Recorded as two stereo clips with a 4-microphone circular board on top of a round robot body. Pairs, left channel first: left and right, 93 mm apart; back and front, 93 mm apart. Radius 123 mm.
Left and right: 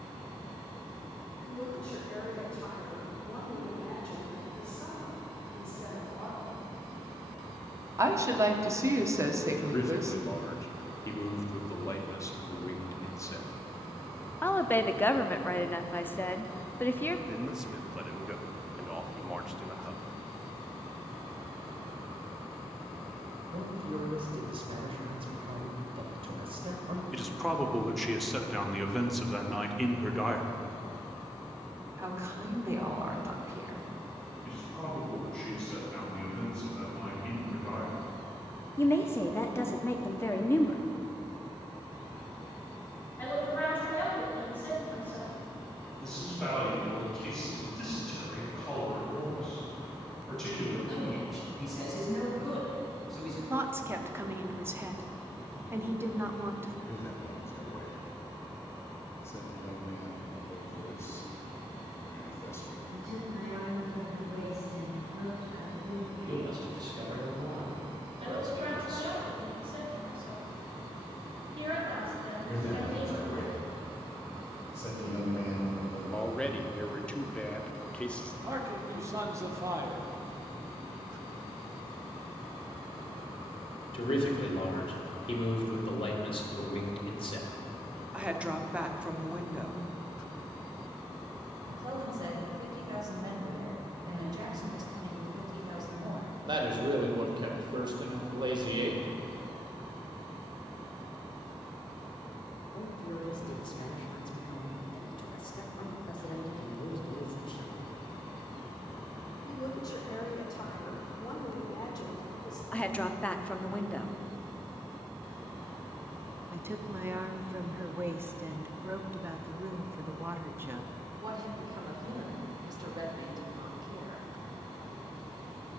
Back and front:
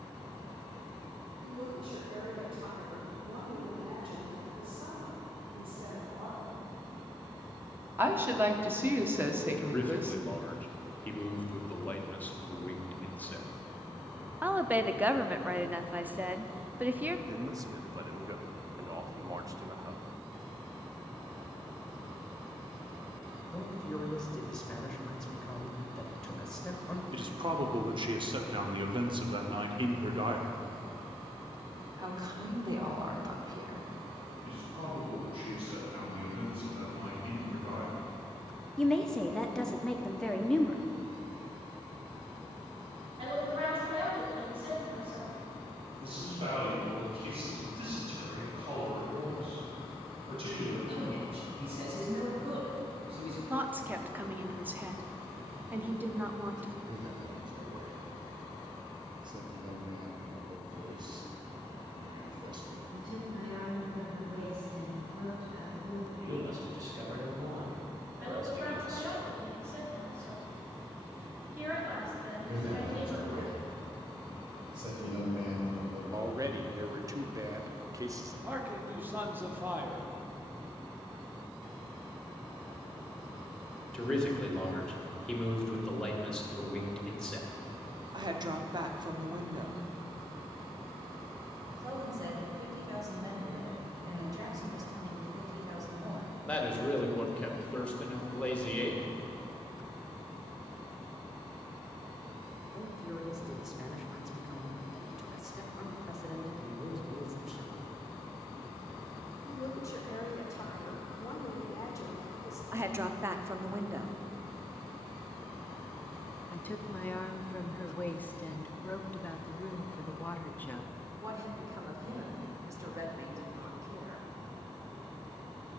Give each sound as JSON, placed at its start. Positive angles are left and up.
{"t": 1.4, "sound": "a woman speaking", "azimuth_deg": 10, "distance_m": 2.5}
{"t": 8.0, "sound": "a woman speaking", "azimuth_deg": -55, "distance_m": 1.2}
{"t": 9.6, "sound": "a man speaking", "azimuth_deg": 120, "distance_m": 1.3}
{"t": 14.4, "sound": "a woman speaking", "azimuth_deg": 50, "distance_m": 0.7}
{"t": 17.3, "sound": "a man speaking", "azimuth_deg": -10, "distance_m": 1.0}
{"t": 23.5, "sound": "a man speaking", "azimuth_deg": -100, "distance_m": 2.0}
{"t": 27.1, "sound": "a man speaking", "azimuth_deg": 0, "distance_m": 1.2}
{"t": 32.0, "sound": "a woman speaking", "azimuth_deg": -35, "distance_m": 1.8}
{"t": 34.4, "sound": "a man speaking", "azimuth_deg": 0, "distance_m": 4.0}
{"t": 38.8, "sound": "a woman speaking", "azimuth_deg": 105, "distance_m": 0.9}
{"t": 43.2, "sound": "a woman speaking", "azimuth_deg": 20, "distance_m": 4.0}
{"t": 46.0, "sound": "a man speaking", "azimuth_deg": 5, "distance_m": 4.0}
{"t": 50.9, "sound": "a man speaking", "azimuth_deg": 0, "distance_m": 4.5}
{"t": 53.5, "sound": "a woman speaking", "azimuth_deg": -55, "distance_m": 1.0}
{"t": 56.9, "sound": "a man speaking", "azimuth_deg": 30, "distance_m": 1.9}
{"t": 62.9, "sound": "a woman speaking", "azimuth_deg": -40, "distance_m": 4.5}
{"t": 66.2, "sound": "a man speaking", "azimuth_deg": -45, "distance_m": 3.5}
{"t": 68.2, "sound": "a woman speaking", "azimuth_deg": -60, "distance_m": 4.5}
{"t": 72.5, "sound": "a man speaking", "azimuth_deg": 30, "distance_m": 3.0}
{"t": 76.1, "sound": "a man speaking", "azimuth_deg": 20, "distance_m": 1.1}
{"t": 78.4, "sound": "a man speaking", "azimuth_deg": -55, "distance_m": 1.5}
{"t": 83.9, "sound": "a man speaking", "azimuth_deg": 95, "distance_m": 2.0}
{"t": 88.1, "sound": "a woman speaking", "azimuth_deg": -15, "distance_m": 1.1}
{"t": 91.7, "sound": "a woman speaking", "azimuth_deg": -45, "distance_m": 3.0}
{"t": 96.5, "sound": "a man speaking", "azimuth_deg": -105, "distance_m": 1.9}
{"t": 102.7, "sound": "a man speaking", "azimuth_deg": 85, "distance_m": 2.0}
{"t": 109.5, "sound": "a woman speaking", "azimuth_deg": 130, "distance_m": 1.5}
{"t": 112.7, "sound": "a woman speaking", "azimuth_deg": 25, "distance_m": 0.9}
{"t": 116.5, "sound": "a woman speaking", "azimuth_deg": -130, "distance_m": 0.7}
{"t": 121.2, "sound": "a woman speaking", "azimuth_deg": -55, "distance_m": 1.7}